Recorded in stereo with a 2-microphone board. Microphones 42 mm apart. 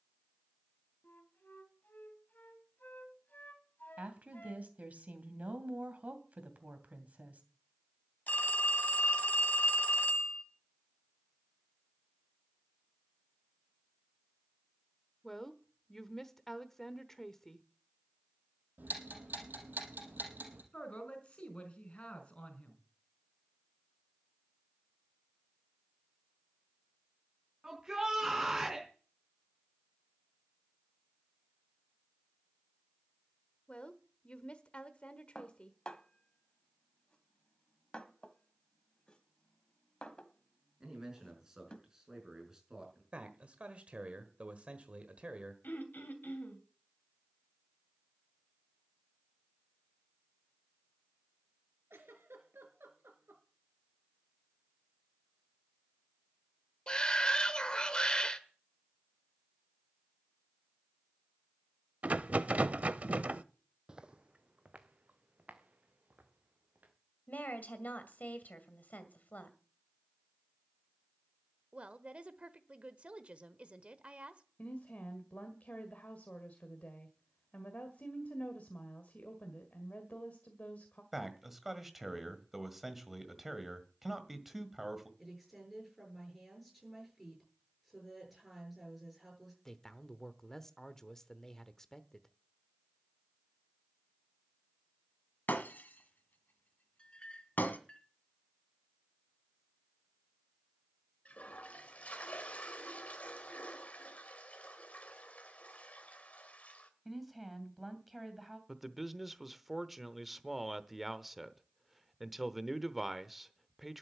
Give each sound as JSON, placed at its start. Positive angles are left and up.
{"t": 1.0, "sound": "a flute", "side_deg": 50, "distance_m": 1.5}
{"t": 4.0, "sound": "a woman speaking", "side_deg": -40, "distance_m": 2.5}
{"t": 8.3, "sound": "a phone ringing", "side_deg": 45, "distance_m": 1.9}
{"t": 15.2, "sound": "a woman speaking", "side_deg": 10, "distance_m": 1.0}
{"t": 18.8, "sound": "ticking", "side_deg": -55, "distance_m": 5.0}
{"t": 20.7, "sound": "a man speaking", "side_deg": 30, "distance_m": 4.0}
{"t": 27.6, "sound": "a shout", "side_deg": -20, "distance_m": 4.5}
{"t": 33.7, "sound": "a woman speaking", "side_deg": 30, "distance_m": 1.1}
{"t": 35.4, "sound": "dishes clattering", "side_deg": 25, "distance_m": 1.4}
{"t": 40.8, "sound": "a man speaking", "side_deg": -15, "distance_m": 6.0}
{"t": 43.1, "sound": "a man speaking", "side_deg": -30, "distance_m": 1.5}
{"t": 45.6, "sound": "throat clearing", "side_deg": 55, "distance_m": 3.0}
{"t": 51.9, "sound": "a giggle", "side_deg": -85, "distance_m": 3.0}
{"t": 56.9, "sound": "a shout", "side_deg": 25, "distance_m": 1.3}
{"t": 62.0, "sound": "a rattle", "side_deg": -40, "distance_m": 0.6}
{"t": 63.9, "sound": "footsteps", "side_deg": -20, "distance_m": 0.6}
{"t": 67.3, "sound": "a woman speaking", "side_deg": 45, "distance_m": 2.0}
{"t": 71.7, "sound": "a woman speaking", "side_deg": -30, "distance_m": 1.1}
{"t": 74.6, "sound": "a woman speaking", "side_deg": 40, "distance_m": 1.7}
{"t": 81.1, "sound": "a man speaking", "side_deg": -5, "distance_m": 1.8}
{"t": 85.2, "sound": "a woman speaking", "side_deg": 0, "distance_m": 7.5}
{"t": 89.7, "sound": "a man speaking", "side_deg": 10, "distance_m": 0.9}
{"t": 95.5, "sound": "breaking glass", "side_deg": 50, "distance_m": 1.8}
{"t": 97.0, "sound": "a clink", "side_deg": 25, "distance_m": 3.0}
{"t": 101.2, "sound": "a toilet flushing", "side_deg": 40, "distance_m": 2.0}
{"t": 107.0, "sound": "a woman speaking", "side_deg": -5, "distance_m": 2.5}
{"t": 108.7, "sound": "a man speaking", "side_deg": -5, "distance_m": 0.8}